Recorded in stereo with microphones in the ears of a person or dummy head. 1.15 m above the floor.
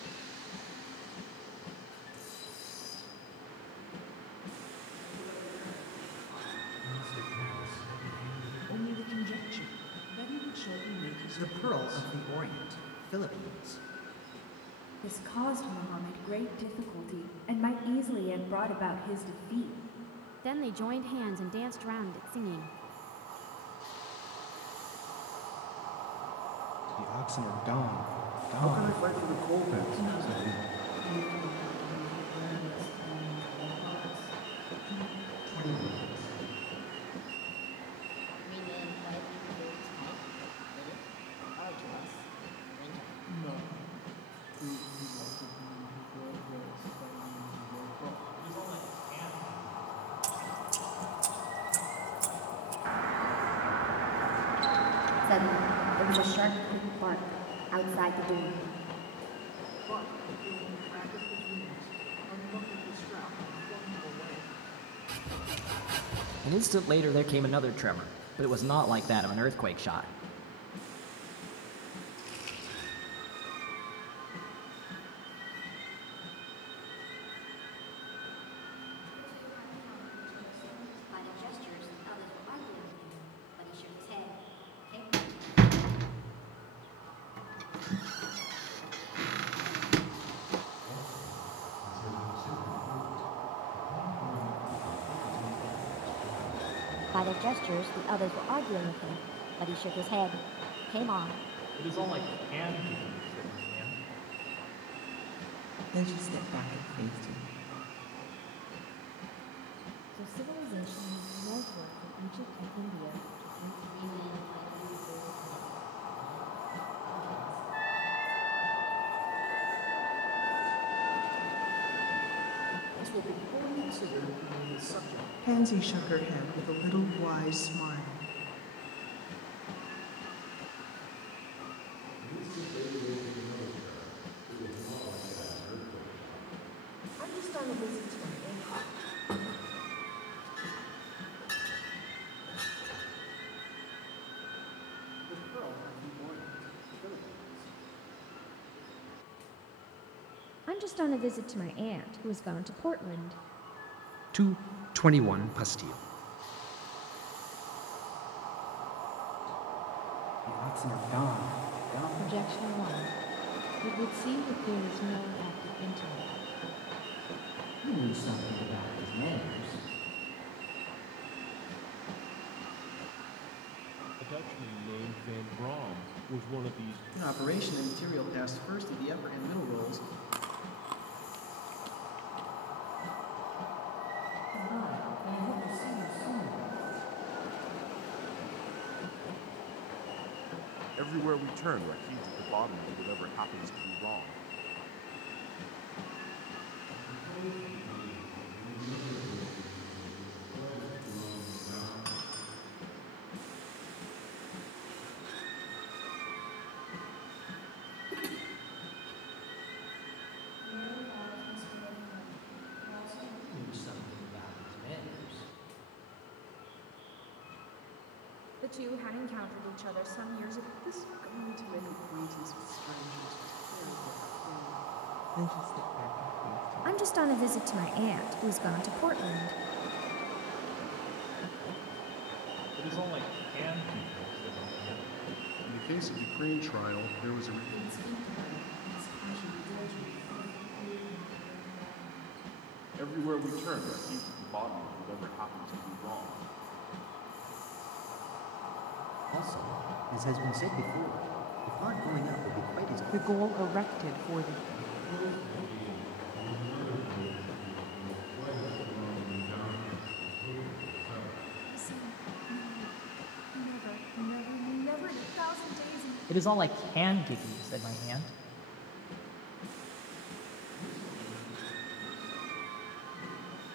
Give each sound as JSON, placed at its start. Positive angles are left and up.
{"t": 5.0, "sound": "a man speaking", "side_deg": 50, "distance_m": 7.0}
{"t": 6.8, "sound": "a man speaking", "side_deg": 55, "distance_m": 3.0}
{"t": 8.7, "sound": "a woman speaking", "side_deg": 55, "distance_m": 1.9}
{"t": 11.4, "sound": "a man speaking", "side_deg": 55, "distance_m": 1.6}
{"t": 15.0, "sound": "a woman speaking", "side_deg": 40, "distance_m": 1.7}
{"t": 20.4, "sound": "a woman speaking", "side_deg": -45, "distance_m": 0.5}
{"t": 27.0, "sound": "a man speaking", "side_deg": 30, "distance_m": 1.3}
{"t": 28.6, "sound": "a man speaking", "side_deg": -75, "distance_m": 1.6}
{"t": 29.9, "sound": "a woman speaking", "side_deg": 80, "distance_m": 6.5}
{"t": 34.9, "sound": "a man speaking", "side_deg": 40, "distance_m": 8.5}
{"t": 38.4, "sound": "a woman speaking", "side_deg": 35, "distance_m": 2.0}
{"t": 43.3, "sound": "a woman speaking", "side_deg": 25, "distance_m": 1.9}
{"t": 48.4, "sound": "a man speaking", "side_deg": 20, "distance_m": 6.0}
{"t": 50.2, "sound": "dripping", "side_deg": -70, "distance_m": 1.6}
{"t": 52.9, "sound": "a doorbell", "side_deg": -65, "distance_m": 1.7}
{"t": 55.2, "sound": "a woman speaking", "side_deg": -50, "distance_m": 2.5}
{"t": 59.9, "sound": "a woman speaking", "side_deg": 10, "distance_m": 3.5}
{"t": 65.1, "sound": "sawing", "side_deg": -50, "distance_m": 1.8}
{"t": 66.4, "sound": "a man speaking", "side_deg": -85, "distance_m": 0.7}
{"t": 72.2, "sound": "crumpling", "side_deg": 70, "distance_m": 3.5}
{"t": 79.2, "sound": "a woman speaking", "side_deg": 85, "distance_m": 6.5}
{"t": 81.1, "sound": "a woman speaking", "side_deg": 60, "distance_m": 3.5}
{"t": 85.1, "sound": "a rattle", "side_deg": -50, "distance_m": 0.5}
{"t": 90.9, "sound": "a man speaking", "side_deg": 50, "distance_m": 6.0}
{"t": 97.1, "sound": "a woman speaking", "side_deg": -20, "distance_m": 0.6}
{"t": 101.8, "sound": "a man speaking", "side_deg": 0, "distance_m": 2.5}
{"t": 105.9, "sound": "a woman speaking", "side_deg": -80, "distance_m": 1.5}
{"t": 110.1, "sound": "a woman speaking", "side_deg": -65, "distance_m": 1.2}
{"t": 113.8, "sound": "a woman speaking", "side_deg": 85, "distance_m": 8.0}
{"t": 117.7, "sound": "a trumpet", "side_deg": 5, "distance_m": 1.1}
{"t": 123.0, "sound": "a man speaking", "side_deg": -85, "distance_m": 3.0}
{"t": 125.4, "sound": "a woman speaking", "side_deg": 65, "distance_m": 1.3}
{"t": 132.2, "sound": "a man speaking", "side_deg": 55, "distance_m": 3.0}
{"t": 137.2, "sound": "a woman speaking", "side_deg": 10, "distance_m": 4.5}
{"t": 138.6, "sound": "a clink", "side_deg": 10, "distance_m": 2.0}
{"t": 145.3, "sound": "a man speaking", "side_deg": -20, "distance_m": 3.0}
{"t": 150.7, "sound": "a woman speaking", "side_deg": 0, "distance_m": 0.5}
{"t": 154.3, "sound": "a man speaking", "side_deg": -55, "distance_m": 0.6}
{"t": 160.5, "sound": "a man speaking", "side_deg": 25, "distance_m": 1.7}
{"t": 162.2, "sound": "a woman speaking", "side_deg": 25, "distance_m": 1.4}
{"t": 167.8, "sound": "a woman speaking", "side_deg": 60, "distance_m": 1.8}
{"t": 174.2, "sound": "a man speaking", "side_deg": -20, "distance_m": 0.9}
{"t": 177.2, "sound": "a man speaking", "side_deg": 75, "distance_m": 1.8}
{"t": 180.3, "sound": "chewing", "side_deg": -25, "distance_m": 0.7}
{"t": 184.5, "sound": "a man speaking", "side_deg": 60, "distance_m": 2.5}
{"t": 191.0, "sound": "a man speaking", "side_deg": -70, "distance_m": 0.5}
{"t": 196.9, "sound": "a man speaking", "side_deg": 70, "distance_m": 7.0}
{"t": 202.1, "sound": "breaking glass", "side_deg": 15, "distance_m": 4.0}
{"t": 208.1, "sound": "dishes clattering", "side_deg": -10, "distance_m": 2.5}
{"t": 210.6, "sound": "a woman speaking", "side_deg": 90, "distance_m": 6.0}
{"t": 213.4, "sound": "a woman speaking", "side_deg": 30, "distance_m": 4.5}
{"t": 218.6, "sound": "a woman speaking", "side_deg": -80, "distance_m": 2.5}
{"t": 220.7, "sound": "a woman speaking", "side_deg": -70, "distance_m": 2.5}
{"t": 225.3, "sound": "a woman speaking", "side_deg": -50, "distance_m": 0.9}
{"t": 226.8, "sound": "a woman speaking", "side_deg": -55, "distance_m": 0.7}
{"t": 232.8, "sound": "a man speaking", "side_deg": -20, "distance_m": 1.4}
{"t": 235.7, "sound": "a man speaking", "side_deg": 80, "distance_m": 1.3}
{"t": 237.7, "sound": "a woman speaking", "side_deg": 80, "distance_m": 4.0}
{"t": 239.6, "sound": "a woman speaking", "side_deg": 30, "distance_m": 10.0}
{"t": 243.0, "sound": "a man speaking", "side_deg": -10, "distance_m": 2.5}
{"t": 249.3, "sound": "a man speaking", "side_deg": -80, "distance_m": 2.0}
{"t": 253.1, "sound": "a woman speaking", "side_deg": -15, "distance_m": 0.7}
{"t": 254.8, "sound": "a man speaking", "side_deg": 65, "distance_m": 10.0}
{"t": 261.7, "sound": "a woman speaking", "side_deg": 65, "distance_m": 1.3}
{"t": 266.3, "sound": "a man speaking", "side_deg": 15, "distance_m": 0.8}
{"t": 270.7, "sound": "a man speaking", "side_deg": 35, "distance_m": 7.0}